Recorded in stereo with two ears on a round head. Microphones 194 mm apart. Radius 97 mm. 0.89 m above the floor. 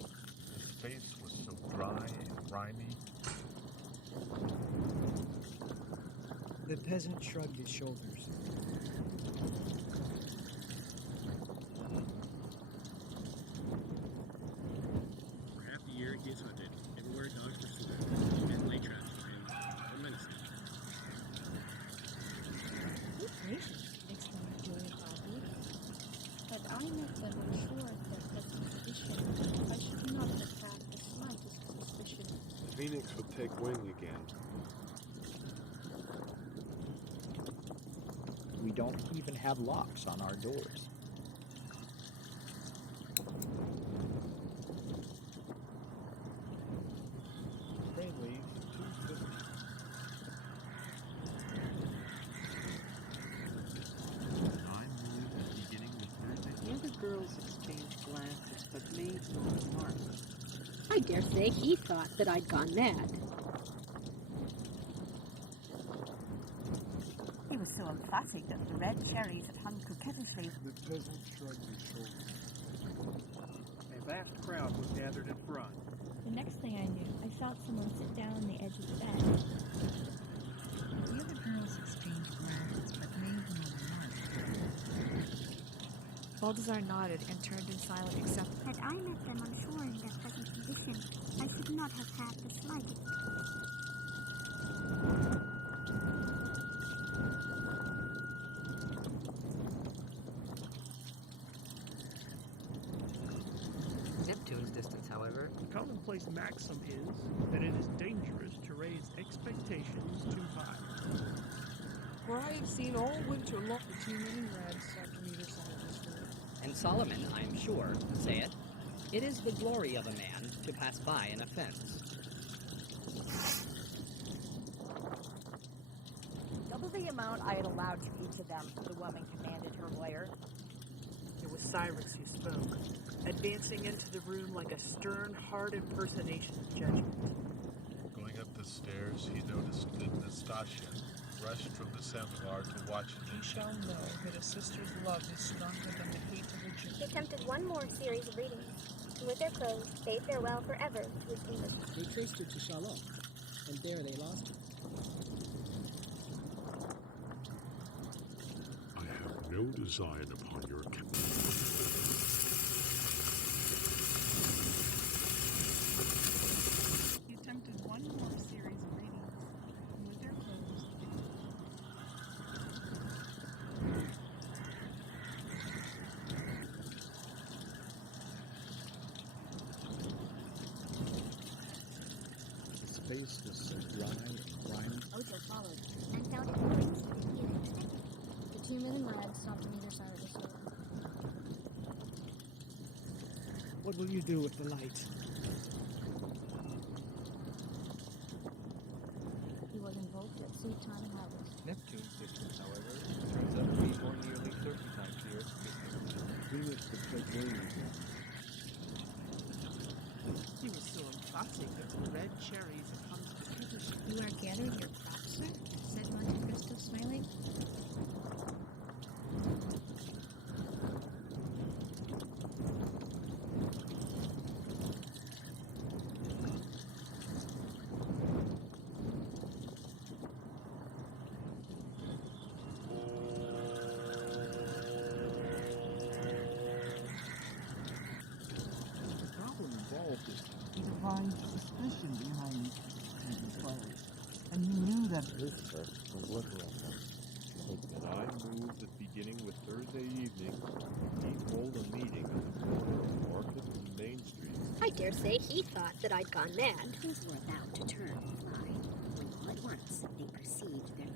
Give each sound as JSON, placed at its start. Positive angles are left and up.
{"t": 0.5, "sound": "a man speaking", "side_deg": 10}
{"t": 3.2, "sound": "a door slam", "side_deg": -80}
{"t": 6.7, "sound": "a man speaking", "side_deg": 40}
{"t": 15.6, "sound": "a man speaking", "side_deg": 65}
{"t": 19.4, "sound": "an alarm", "side_deg": -35}
{"t": 23.2, "sound": "a woman speaking", "side_deg": -30}
{"t": 26.5, "sound": "a woman speaking", "side_deg": 25}
{"t": 32.6, "sound": "a man speaking", "side_deg": 0}
{"t": 38.6, "sound": "a man speaking", "side_deg": 35}
{"t": 43.2, "sound": "scissors", "side_deg": 85}
{"t": 47.9, "sound": "a man speaking", "side_deg": 35}
{"t": 54.5, "sound": "a man speaking", "side_deg": 70}
{"t": 56.6, "sound": "a woman speaking", "side_deg": 5}
{"t": 60.9, "sound": "a woman speaking", "side_deg": -45}
{"t": 67.5, "sound": "a woman speaking", "side_deg": 10}
{"t": 70.6, "sound": "a man speaking", "side_deg": -20}
{"t": 73.9, "sound": "a man speaking", "side_deg": 10}
{"t": 76.2, "sound": "a woman speaking", "side_deg": 30}
{"t": 81.1, "sound": "a woman speaking", "side_deg": 50}
{"t": 86.4, "sound": "a woman speaking", "side_deg": -45}
{"t": 88.7, "sound": "a woman speaking", "side_deg": 10}
{"t": 93.0, "sound": "a flute", "side_deg": 80}
{"t": 104.2, "sound": "a man speaking", "side_deg": 85}
{"t": 105.6, "sound": "a man speaking", "side_deg": -50}
{"t": 112.3, "sound": "a woman speaking", "side_deg": 30}
{"t": 113.9, "sound": "a woman speaking", "side_deg": 0}
{"t": 116.6, "sound": "a man speaking", "side_deg": 40}
{"t": 123.3, "sound": "tearing paper", "side_deg": -15}
{"t": 126.7, "sound": "a woman speaking", "side_deg": -10}
{"t": 131.4, "sound": "a woman speaking", "side_deg": -10}
{"t": 138.1, "sound": "a man speaking", "side_deg": -5}
{"t": 143.3, "sound": "a woman speaking", "side_deg": -35}
{"t": 147.0, "sound": "a woman speaking", "side_deg": -10}
{"t": 152.0, "sound": "a man speaking", "side_deg": -25}
{"t": 159.0, "sound": "a man speaking", "side_deg": 80}
{"t": 161.1, "sound": "frying", "side_deg": 80}
{"t": 167.3, "sound": "a woman speaking", "side_deg": -45}
{"t": 182.8, "sound": "a man speaking", "side_deg": 20}
{"t": 185.1, "sound": "a woman speaking", "side_deg": -45}
{"t": 188.5, "sound": "a woman speaking", "side_deg": 20}
{"t": 193.8, "sound": "a man speaking", "side_deg": 35}
{"t": 199.7, "sound": "a woman speaking", "side_deg": 20}
{"t": 201.6, "sound": "a man speaking", "side_deg": -35}
{"t": 206.4, "sound": "a man speaking", "side_deg": 40}
{"t": 210.6, "sound": "a woman speaking", "side_deg": -60}
{"t": 214.1, "sound": "a woman speaking", "side_deg": 45}
{"t": 232.9, "sound": "singing", "side_deg": -60}
{"t": 239.2, "sound": "a man speaking", "side_deg": 55}
{"t": 240.8, "sound": "a woman speaking", "side_deg": -20}
{"t": 245.4, "sound": "a man speaking", "side_deg": 15}
{"t": 247.9, "sound": "a man speaking", "side_deg": -40}
{"t": 254.8, "sound": "a woman speaking", "side_deg": -40}
{"t": 256.7, "sound": "a woman speaking", "side_deg": 55}